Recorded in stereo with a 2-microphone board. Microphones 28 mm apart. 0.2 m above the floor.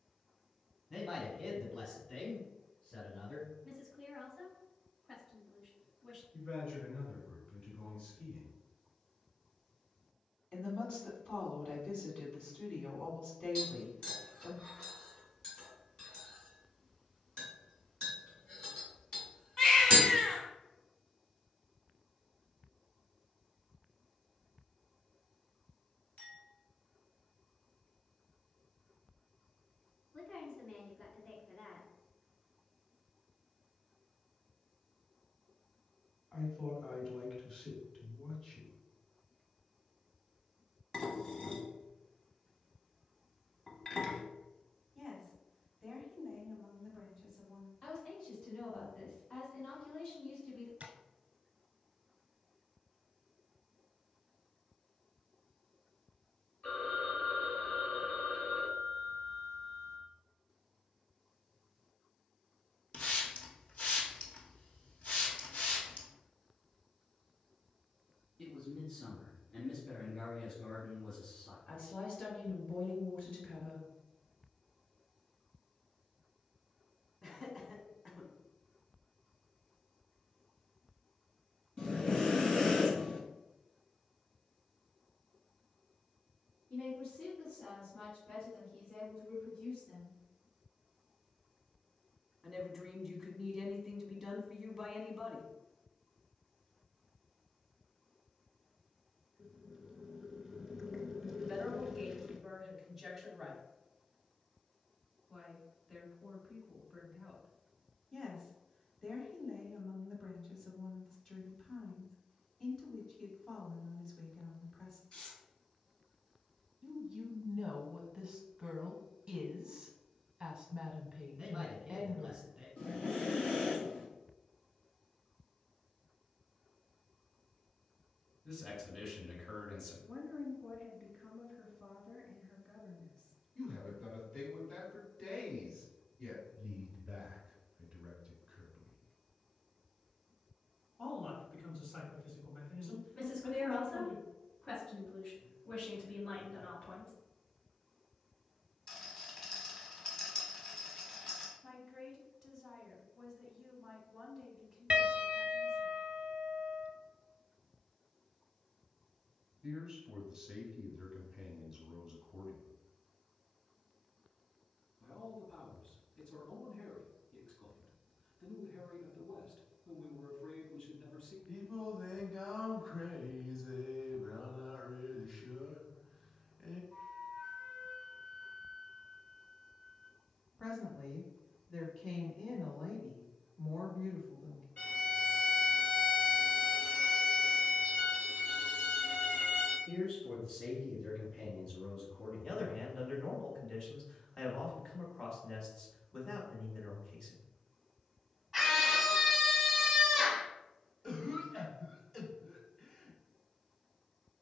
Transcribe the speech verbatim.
They might have hid the blessed thing, said another. Missus Clear also? Questioned Lucian. Wish he badgered another group into going skiing. In the months that followed, I visited the studio almost daily. The Flicker's the man you've got to thank for that. I thought I'd like to sit to watch you. Yes, there he lay among the branches of one. I was anxious to know about this, as inoculation used to be the It was midsummer, and Miss Berengaria's garden was a sight. Add sliced onion and boiling water to cover. He may perceive the sounds much better than he is able to reproduce them. I never dreamed you could need anything to be done for you by anybody. The venerable gatekeeper had conjectured right. Why, they're poor people burnt out. Yes, there he lay among the branches of one of the sturdy pines, into which he had fallen on his way down the precipice. Do you know what this girl is? Asked Madame Pig. They might have hid the blessed thing. This expedition occurred in September. Wondering what had become of her father and her governess. You haven't done a thing with that for days. Yet lead back, I directed curtly. All life becomes a psychophysical mechanism. Missus Clear also? Questioned Lucian, wishing to be enlightened on all points. My great desire was that you might one day be convinced of my innocence. Fears for the safety of their companions arose accordingly. By all the powers, it's our own Harry, he exclaimed. The new Harry of the West, whom we were afraid we should never see. People think I'm crazy, but I'm not really sure. And presently, there came in a lady, more beautiful than... Fears for the safety of their companions arose accordingly. On the other hand, under normal conditions, I have often come across nests without any mineral casing.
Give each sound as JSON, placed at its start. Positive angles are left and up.
{"t": 0.9, "sound": "a man speaking", "side_deg": 15, "distance_m": 1.8}
{"t": 3.6, "sound": "a woman speaking", "side_deg": 5, "distance_m": 1.3}
{"t": 6.3, "sound": "a man speaking", "side_deg": 45, "distance_m": 1.6}
{"t": 10.5, "sound": "a woman speaking", "side_deg": 45, "distance_m": 1.9}
{"t": 13.6, "sound": "tapping", "side_deg": 40, "distance_m": 1.9}
{"t": 19.6, "sound": "a baby crying", "side_deg": 30, "distance_m": 1.1}
{"t": 26.2, "sound": "a clink", "side_deg": 70, "distance_m": 1.7}
{"t": 30.1, "sound": "a woman speaking", "side_deg": 50, "distance_m": 1.6}
{"t": 36.3, "sound": "a man speaking", "side_deg": 25, "distance_m": 1.3}
{"t": 40.9, "sound": "dishes clattering", "side_deg": 25, "distance_m": 0.7}
{"t": 45.0, "sound": "a woman speaking", "side_deg": 0, "distance_m": 1.2}
{"t": 47.8, "sound": "a woman speaking", "side_deg": 45, "distance_m": 1.9}
{"t": 50.8, "sound": "tapping", "side_deg": -55, "distance_m": 0.6}
{"t": 56.6, "sound": "a phone ringing", "side_deg": 70, "distance_m": 1.9}
{"t": 62.9, "sound": "a hiss", "side_deg": 55, "distance_m": 1.0}
{"t": 68.4, "sound": "a man speaking", "side_deg": 25, "distance_m": 1.7}
{"t": 71.7, "sound": "a woman speaking", "side_deg": 60, "distance_m": 2.0}
{"t": 77.2, "sound": "laughter", "side_deg": 10, "distance_m": 1.3}
{"t": 81.8, "sound": "breathing", "side_deg": 40, "distance_m": 1.7}
{"t": 86.7, "sound": "a woman speaking", "side_deg": 60, "distance_m": 1.7}
{"t": 92.4, "sound": "a woman speaking", "side_deg": 0, "distance_m": 1.2}
{"t": 99.4, "sound": "boiling", "side_deg": -10, "distance_m": 0.6}
{"t": 101.4, "sound": "a woman speaking", "side_deg": 0, "distance_m": 1.0}
{"t": 105.3, "sound": "a woman speaking", "side_deg": 20, "distance_m": 1.6}
{"t": 108.1, "sound": "a woman speaking", "side_deg": 20, "distance_m": 1.0}
{"t": 115.1, "sound": "tearing paper", "side_deg": 50, "distance_m": 2.0}
{"t": 116.8, "sound": "a woman speaking", "side_deg": -30, "distance_m": 1.1}
{"t": 121.4, "sound": "a man speaking", "side_deg": -25, "distance_m": 1.1}
{"t": 122.8, "sound": "breathing", "side_deg": 85, "distance_m": 1.6}
{"t": 128.4, "sound": "a man speaking", "side_deg": 20, "distance_m": 1.3}
{"t": 130.0, "sound": "a woman speaking", "side_deg": 30, "distance_m": 1.7}
{"t": 133.6, "sound": "a man speaking", "side_deg": 35, "distance_m": 1.7}
{"t": 136.6, "sound": "a man speaking", "side_deg": -20, "distance_m": 1.0}
{"t": 141.0, "sound": "a man speaking", "side_deg": 45, "distance_m": 1.7}
{"t": 143.1, "sound": "a woman speaking", "side_deg": 55, "distance_m": 2.0}
{"t": 148.9, "sound": "a rattle", "side_deg": 20, "distance_m": 1.3}
{"t": 151.6, "sound": "a woman speaking", "side_deg": 5, "distance_m": 1.3}
{"t": 154.9, "sound": "a piano", "side_deg": -40, "distance_m": 0.6}
{"t": 159.6, "sound": "a man speaking", "side_deg": -20, "distance_m": 1.0}
{"t": 165.0, "sound": "a man speaking", "side_deg": 45, "distance_m": 1.9}
{"t": 171.5, "sound": "singing", "side_deg": 20, "distance_m": 0.9}
{"t": 176.9, "sound": "a flute", "side_deg": 25, "distance_m": 1.8}
{"t": 180.6, "sound": "a woman speaking", "side_deg": 30, "distance_m": 1.2}
{"t": 184.8, "sound": "a violin", "side_deg": 75, "distance_m": 1.5}
{"t": 189.9, "sound": "a man speaking", "side_deg": 25, "distance_m": 1.9}
{"t": 192.4, "sound": "a man speaking", "side_deg": 25, "distance_m": 1.1}
{"t": 198.5, "sound": "a scream", "side_deg": 0, "distance_m": 1.6}
{"t": 201.0, "sound": "a cough", "side_deg": 20, "distance_m": 1.0}